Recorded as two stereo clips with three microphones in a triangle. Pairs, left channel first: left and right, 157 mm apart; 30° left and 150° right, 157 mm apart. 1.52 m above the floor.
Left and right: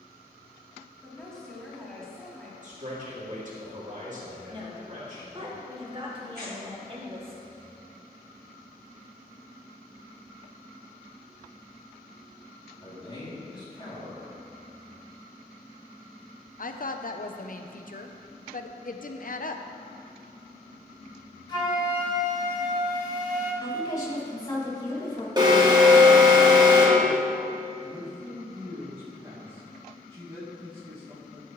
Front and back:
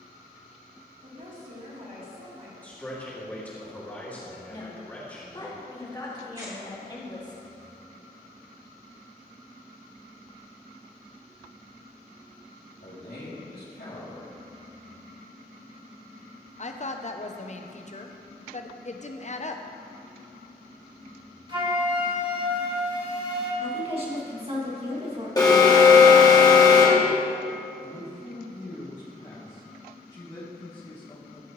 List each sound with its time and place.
1.0 s a woman speaking: 175° left, 3 m
2.6 s a man speaking: 50° right, 2.5 m
4.5 s a woman speaking: 35° right, 2 m
6.3 s tearing paper: 85° right, 3 m
12.8 s a man speaking: 30° left, 3 m
16.6 s a woman speaking: 65° left, 0.6 m
21.5 s a flute: 155° left, 1.7 m
23.6 s a woman speaking: 155° left, 2.5 m
25.4 s an alarm: 30° right, 1.5 m
27.8 s a man speaking: 35° right, 2.0 m